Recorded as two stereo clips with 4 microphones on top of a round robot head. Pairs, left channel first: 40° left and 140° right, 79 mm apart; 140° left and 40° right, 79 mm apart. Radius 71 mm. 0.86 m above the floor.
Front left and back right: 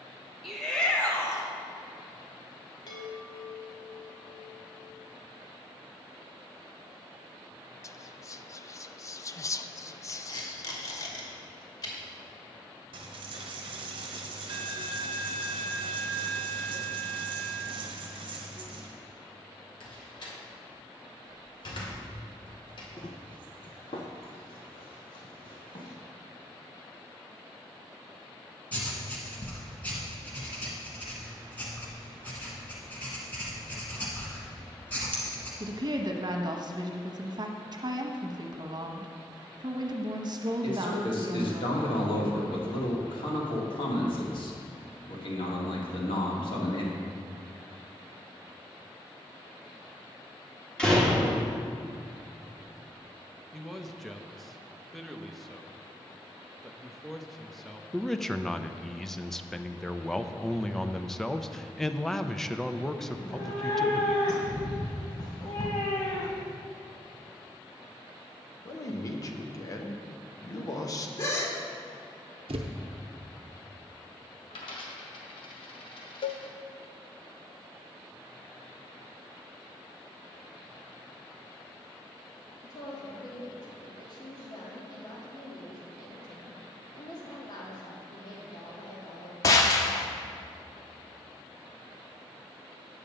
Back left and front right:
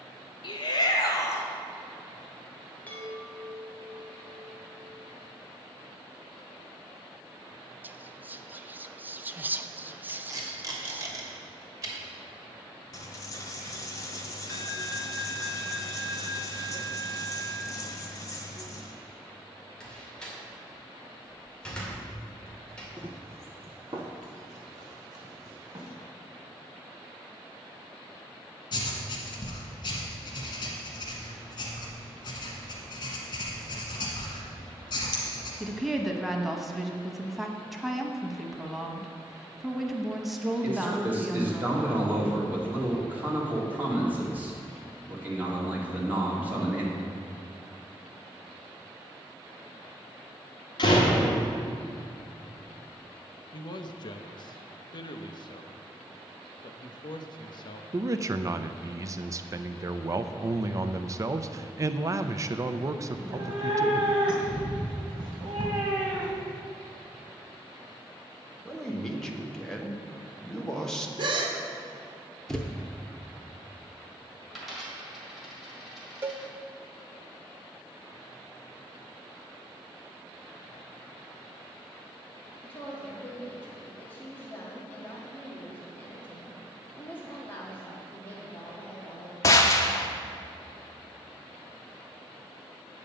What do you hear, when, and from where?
0.4 s a shout: 125° left, 2 m; by 1.5 s 85° left, 1.6 m
2.9 s a chime: 70° left, 1.8 m
7.8 s whispering: 20° left, 0.6 m
10.1 s tape being pulled: 10° left, 2.5 m
12.9 s a dropped coin: 170° right, 1.1 m
19.8 s a door slam: 65° left, 2.5 m
23.0 s running footsteps: 20° left, 1.0 m; by 25.9 s 15° left, 3.5 m
28.7 s writing: 110° left, 1.4 m
35.6 s a woman speaking: 125° right, 1.2 m
40.6 s a man speaking: 30° left, 2.5 m
50.8 s a door slam: 115° left, 1.9 m
53.5 s a man speaking: 125° left, 0.8 m
57.9 s a man speaking: 45° right, 0.6 m
63.1 s a cat meowing: straight ahead, 2 m
68.7 s a man speaking: 60° left, 1.2 m
71.2 s a gasp: 15° right, 1.3 m
72.5 s a thud: 130° right, 0.7 m
74.5 s a dropped coin: 55° left, 1.9 m
76.2 s a cowbell: 30° left, 0.5 m
82.6 s a woman speaking: 75° left, 1.5 m
89.4 s a gunshot: 90° left, 0.6 m